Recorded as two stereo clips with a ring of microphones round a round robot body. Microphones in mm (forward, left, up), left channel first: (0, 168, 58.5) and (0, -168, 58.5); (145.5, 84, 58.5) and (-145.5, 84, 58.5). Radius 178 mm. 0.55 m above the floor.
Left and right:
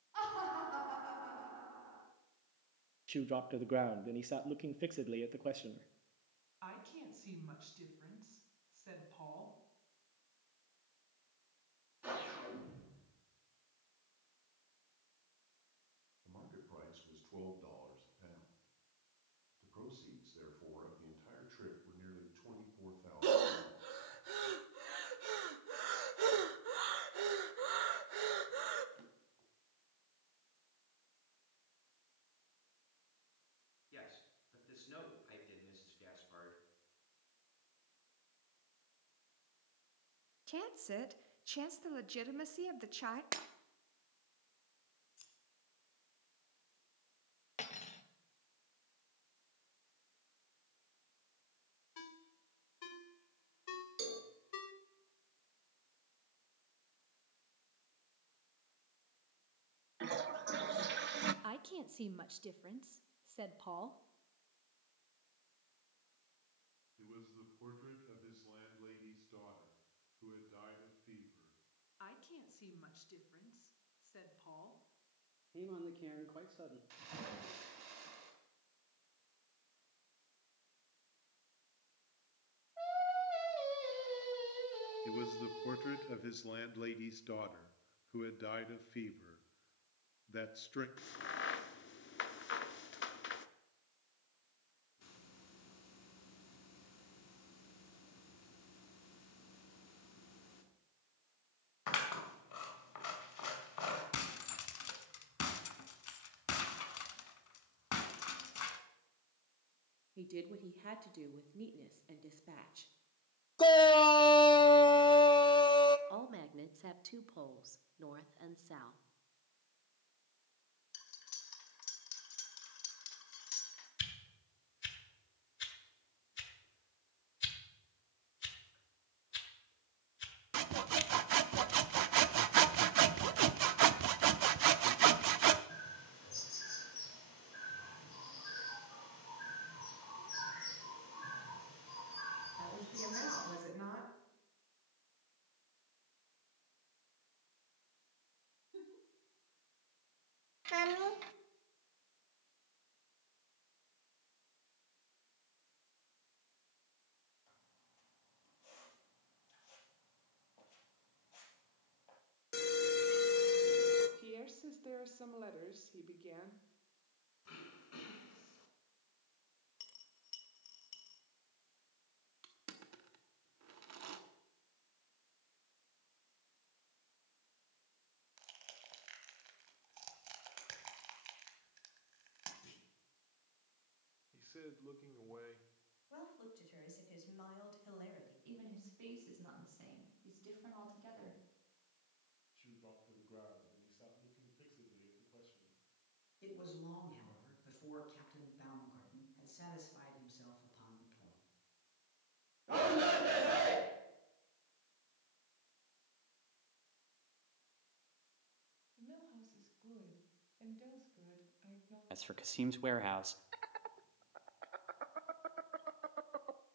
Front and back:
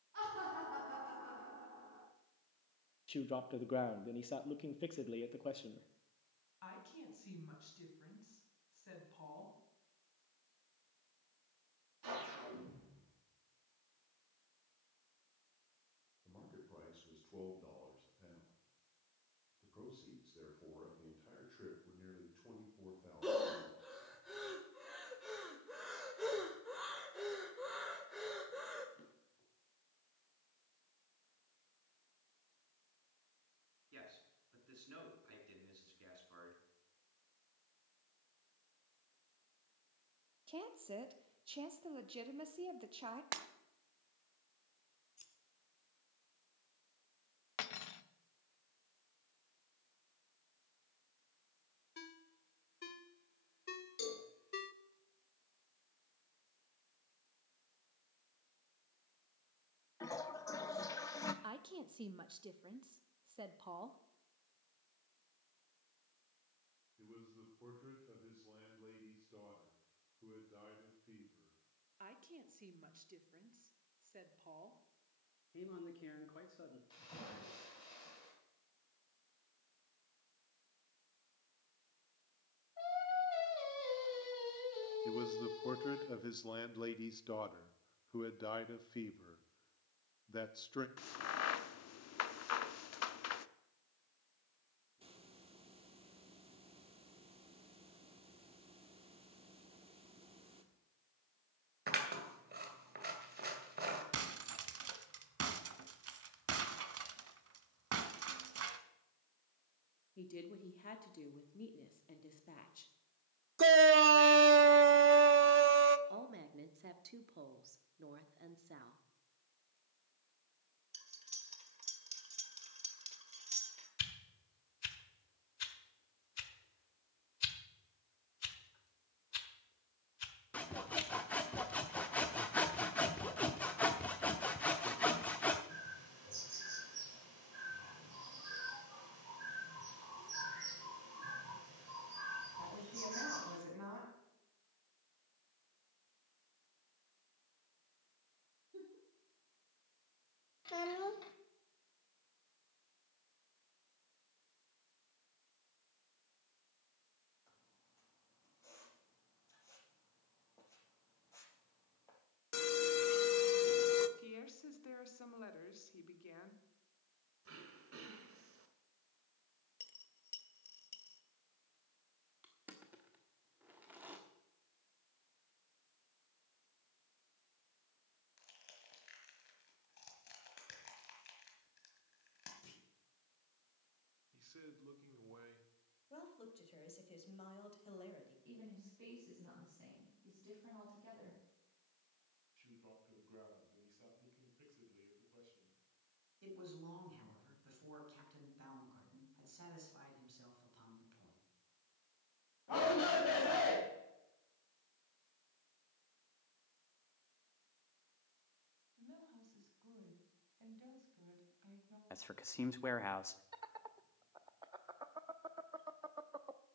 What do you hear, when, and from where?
0.1 s laughter: 120° right, 6.5 m; by 2.0 s 110° right, 5 m
3.1 s a man speaking: 50° right, 0.6 m
6.6 s a woman speaking: 50° right, 3.5 m
12.0 s a whoosh: 175° right, 5 m
16.2 s a man speaking: 90° right, 3 m
23.2 s breathing: 90° right, 1.1 m
28.9 s a drawer: 70° right, 2 m
33.9 s a man speaking: 145° left, 6 m
40.5 s a woman speaking: 115° right, 0.7 m
43.3 s breaking glass: 155° right, 0.7 m
45.2 s scissors: 65° left, 1.9 m
47.6 s cutlery clinking: 20° left, 0.8 m
52.0 s a ringtone: 60° left, 1.2 m
54.0 s a cowbell: 35° right, 4 m
60.0 s a toilet flushing: 70° right, 0.6 m
61.4 s a woman speaking: 135° right, 0.8 m
67.0 s a man speaking: 100° right, 2 m
72.0 s a woman speaking: 125° left, 1.6 m
75.5 s a man speaking: 20° right, 1.4 m
76.9 s a splash: 80° right, 4.5 m
82.8 s singing: 5° right, 5 m
85.0 s a man speaking: 65° left, 0.7 m
91.0 s a crack: 35° left, 0.6 m
95.0 s a hiss: 115° left, 1.8 m
101.9 s scissors: 125° left, 2.5 m
104.1 s breaking glass: 140° left, 1.1 m
110.2 s a woman speaking: 45° right, 1.4 m
113.6 s a shout: 160° left, 0.9 m
116.1 s a woman speaking: 135° right, 0.9 m
120.9 s cutlery clinking: 110° left, 1.6 m
124.0 s a whoosh: 35° left, 1.4 m
130.5 s sawing: 85° right, 0.8 m
135.7 s a bird: 145° left, 6 m
142.6 s a woman speaking: 140° right, 4.5 m
148.7 s a giggle: 125° right, 6 m
150.7 s a child speaking: 75° right, 0.9 m
157.5 s a squeak: 80° left, 4.5 m
162.5 s an alarm: 30° left, 1.0 m
164.2 s a woman speaking: 15° right, 1.5 m
167.4 s throat clearing: 135° left, 1.5 m
169.8 s a dropped coin: 60° left, 1.4 m
172.4 s crushing: 100° right, 1.4 m
178.4 s crushing: 60° right, 1.6 m
182.6 s a clunk: 40° left, 2.5 m
184.3 s a man speaking: 175° right, 1.9 m
186.1 s a woman speaking: 70° left, 3.5 m
188.4 s a woman speaking: 125° right, 5 m
192.6 s a man speaking: 165° left, 4.5 m
196.4 s a man speaking: 150° left, 4.5 m
202.7 s a shout: 30° right, 3.5 m
209.0 s a woman speaking: 160° right, 3 m
212.1 s a man speaking: 65° right, 0.6 m
213.5 s laughter: 115° right, 0.6 m